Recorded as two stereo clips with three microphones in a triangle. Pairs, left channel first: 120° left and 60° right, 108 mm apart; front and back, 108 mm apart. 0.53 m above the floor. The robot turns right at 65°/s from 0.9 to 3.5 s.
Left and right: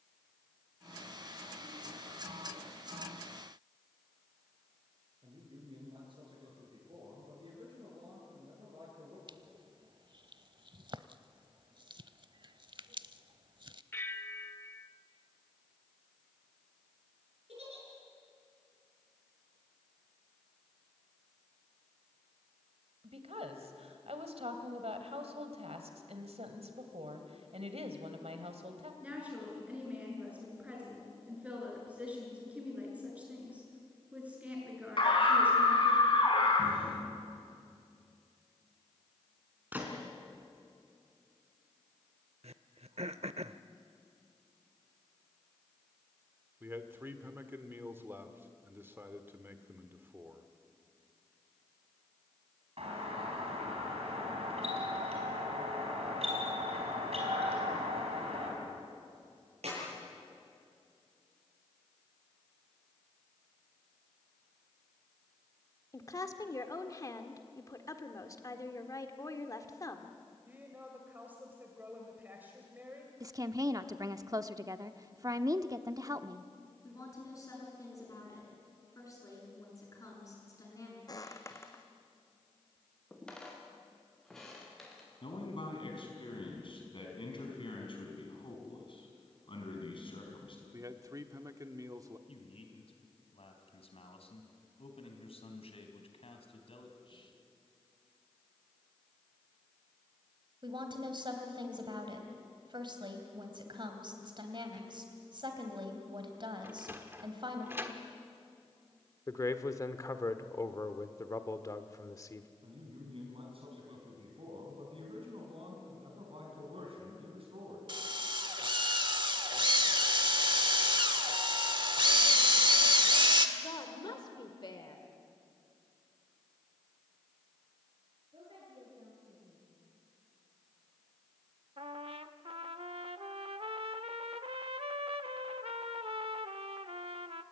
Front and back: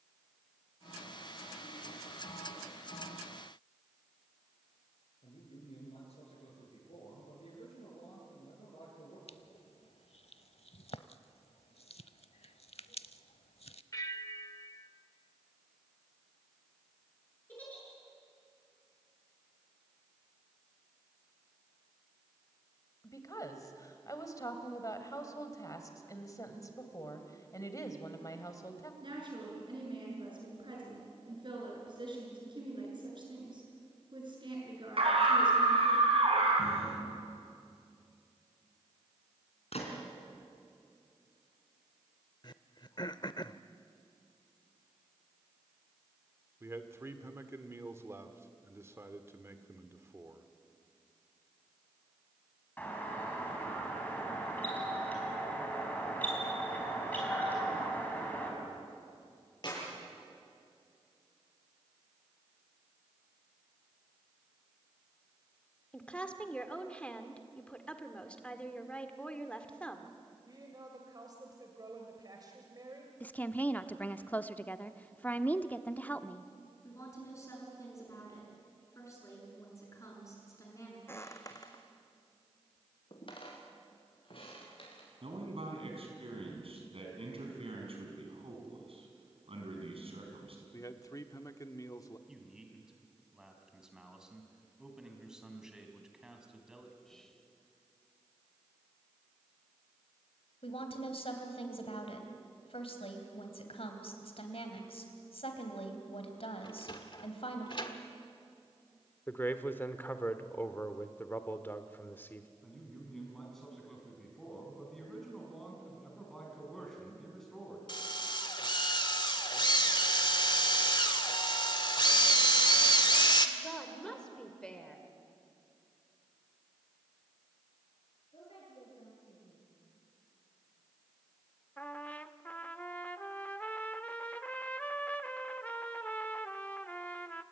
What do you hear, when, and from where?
5.2 s a man speaking: 20° right, 7.5 m
9.3 s crushing: 15° right, 0.7 m
13.9 s a bell: 50° left, 0.7 m
17.5 s a giggle: 75° right, 7 m
23.0 s a woman speaking: 55° right, 2.5 m
29.0 s a woman speaking: 140° right, 7 m
35.0 s a scream: 155° left, 5.5 m
39.7 s a gunshot: 15° left, 3.5 m
42.4 s throat clearing: 50° right, 0.6 m
46.6 s a man speaking: 120° right, 1.6 m
52.8 s a doorbell: 75° right, 4.5 m
59.6 s a clap: 45° right, 9.5 m
65.9 s a woman speaking: 75° left, 1.6 m
70.5 s a woman speaking: 130° right, 2.5 m
73.2 s a woman speaking: 60° right, 0.8 m
76.8 s a woman speaking: 60° left, 7.5 m
81.1 s footsteps: 70° left, 1.6 m; by 85.1 s 35° left, 7 m
85.2 s a man speaking: 155° left, 5 m
90.7 s a man speaking: 30° right, 1.2 m
92.3 s a man speaking: 95° left, 3.5 m
97.0 s whispering: 85° left, 2.0 m
100.6 s a woman speaking: 20° right, 3 m
106.6 s a sliding door: straight ahead, 1.5 m
109.3 s a man speaking: 65° left, 1.2 m
112.6 s a man speaking: 85° right, 5.5 m
117.9 s a drill: 30° right, 1.3 m
123.6 s a woman speaking: 80° left, 2.0 m
128.3 s a woman speaking: 30° right, 8.5 m
131.8 s a trumpet: 75° right, 0.6 m